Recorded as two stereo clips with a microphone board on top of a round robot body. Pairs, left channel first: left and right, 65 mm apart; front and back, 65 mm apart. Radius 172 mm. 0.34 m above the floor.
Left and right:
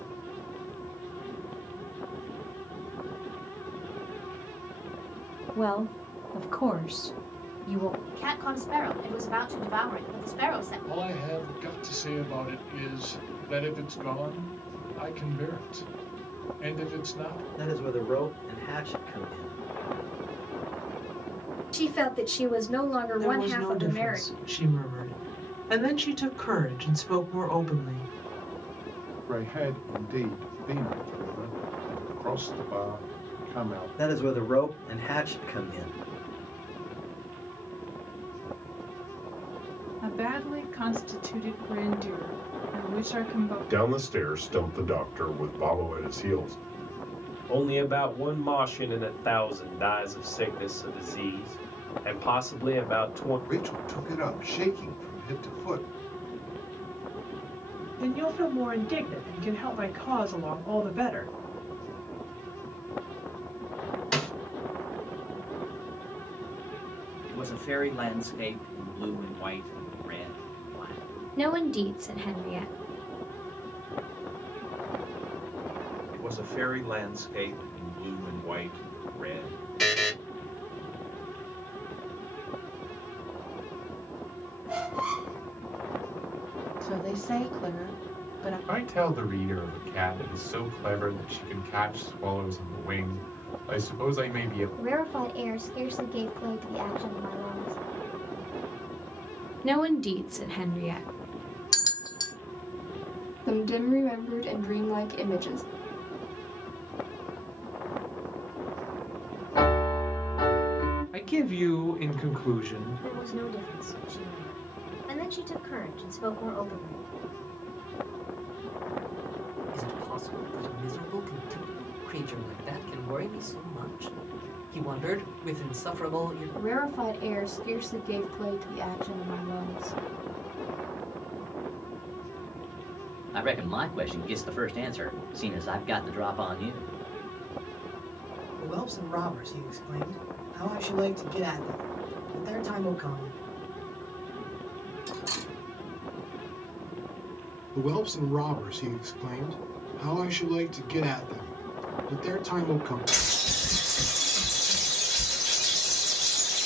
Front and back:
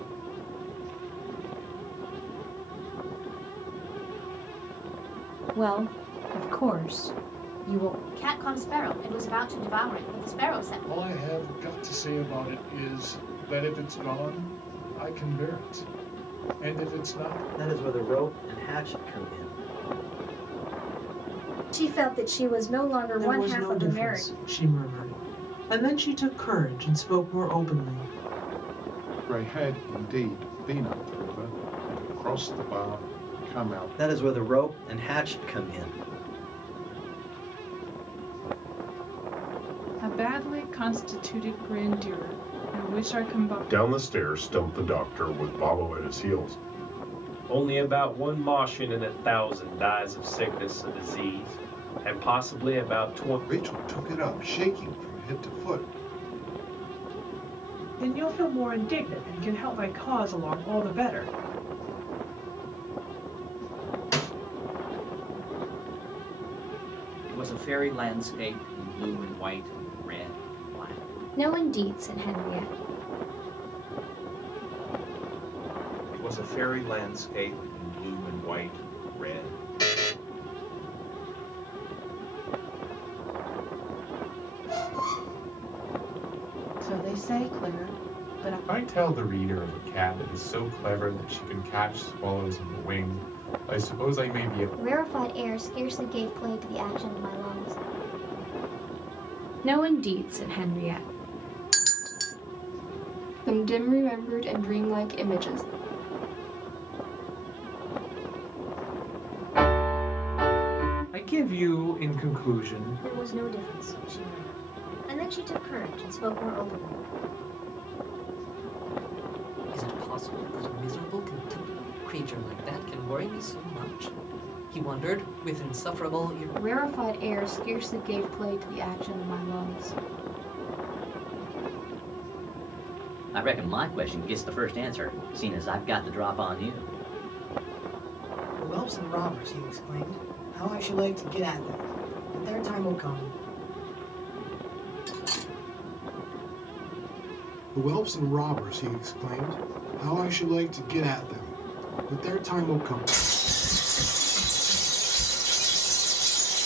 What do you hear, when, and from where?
5.5 s a woman speaking: 110° left, 1.0 m; by 8.0 s 10° right, 1.4 m
8.1 s a woman speaking: 50° right, 1.7 m
10.9 s a man speaking: 20° left, 1.5 m
17.6 s a man speaking: 30° left, 1.1 m
21.7 s a woman speaking: 15° left, 2.0 m
23.2 s a woman speaking: 5° right, 1.7 m
29.3 s a man speaking: 115° right, 0.9 m
34.0 s a man speaking: 95° left, 1.2 m
40.0 s a woman speaking: 120° right, 0.9 m
43.7 s a man speaking: 60° right, 1.4 m
47.5 s a man speaking: 55° left, 1.1 m
53.5 s a man speaking: 85° left, 1.5 m
58.0 s a woman speaking: 135° right, 1.6 m
64.1 s a snare drum: 15° left, 1.9 m
67.3 s a man speaking: 120° left, 1.7 m
71.4 s a woman speaking: 10° right, 1.3 m
76.1 s a man speaking: 40° right, 1.6 m
79.8 s a buzzer: 5° left, 1.1 m
84.7 s a squeak: 20° right, 0.6 m
86.8 s a woman speaking: 35° left, 1.1 m
88.7 s a man speaking: 40° right, 1.8 m
94.8 s a woman speaking: 110° right, 0.9 m
99.6 s a woman speaking: 175° left, 0.9 m
101.7 s a bell: 90° left, 0.6 m
103.5 s a woman speaking: 75° left, 1.2 m
109.5 s a piano: 95° left, 0.5 m
111.1 s a man speaking: 25° left, 1.1 m
113.0 s a woman speaking: 60° left, 1.3 m
119.7 s a man speaking: 70° right, 1.3 m
126.6 s a woman speaking: 100° left, 1.6 m
133.3 s a man speaking: 140° right, 0.9 m
138.6 s a man speaking: 45° right, 1.8 m
145.1 s cutlery clinking: 50° right, 1.3 m
147.8 s a man speaking: 160° right, 1.2 m
153.1 s a bird: straight ahead, 1.9 m